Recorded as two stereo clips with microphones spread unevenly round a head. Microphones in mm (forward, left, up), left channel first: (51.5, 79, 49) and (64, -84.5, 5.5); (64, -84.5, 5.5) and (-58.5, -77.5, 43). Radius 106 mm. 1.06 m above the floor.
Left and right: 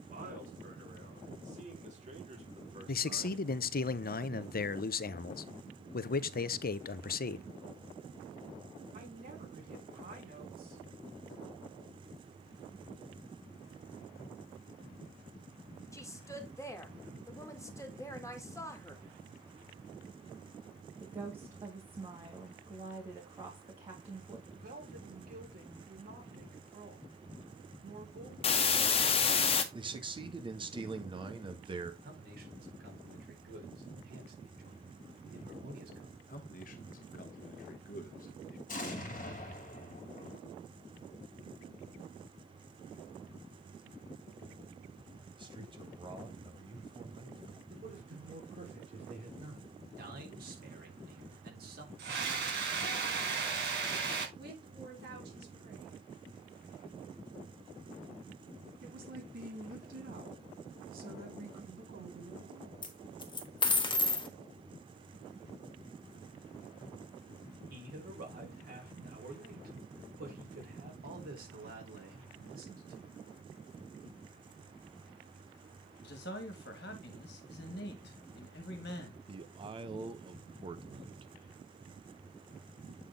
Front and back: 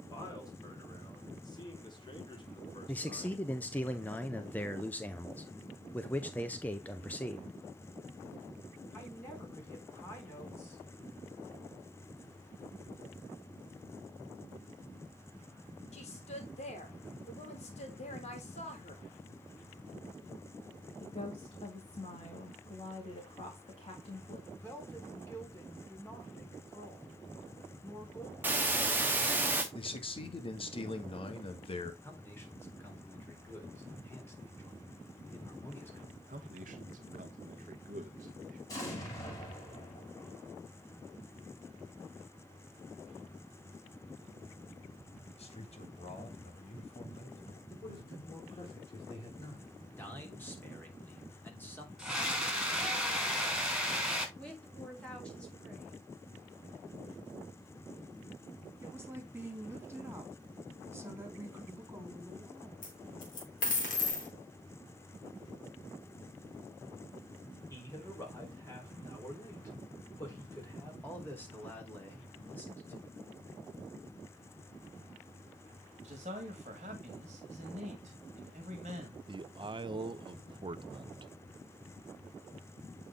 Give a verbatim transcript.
They succeeded in stealing nine of their loose animals, with which they escaped unperceived. I never could hit high notes. She stood there. The woman stood there, and I saw her. The ghost of a smile glided across the captain's lip. The velvet and gilding do not make a pearl, nor gold. They succeeded in stealing nine of their combinations of complementary goods and stage in harmonious combinations of complementary goods. The streets are broad and uniform. It would have been more perfect if they had not. Died sparingly and some. With or without his prey. It was like being lifted up so that we could look over the world. He had arrived half an hour late, but he could have all this the lad lay listened to. The desire for happiness is innate in every man. The Isle of Portland.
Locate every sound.
0.1 s a man speaking: 60° right, 4 m; by 3.9 s 30° right, 2 m
2.9 s a man speaking: 65° left, 0.6 m
8.9 s a woman speaking: 70° right, 4.5 m
15.9 s a woman speaking: 20° left, 1.9 m
21.0 s a woman speaking: 35° right, 1.9 m
24.5 s a woman speaking: 70° right, 4.5 m
28.4 s a hiss: 120° left, 0.6 m
29.7 s a man speaking: 35° right, 1.5 m
32.0 s a man speaking: 70° right, 3.5 m
36.3 s a man speaking: 145° left, 1.1 m
38.7 s an explosion: 55° left, 2 m
45.4 s a man speaking: 30° right, 2.5 m
47.7 s a man speaking: 60° right, 4 m
49.9 s a man speaking: 75° right, 3.5 m
52.0 s a scream: 100° right, 4.5 m
54.4 s a woman speaking: 80° right, 4 m
58.8 s a woman speaking: 110° right, 3 m
62.8 s a dropped coin: 50° left, 1.4 m
67.7 s a man speaking: 70° right, 4 m
71.0 s a man speaking: 75° right, 3.5 m
76.0 s a man speaking: 125° left, 1.7 m
79.3 s a man speaking: 125° right, 0.6 m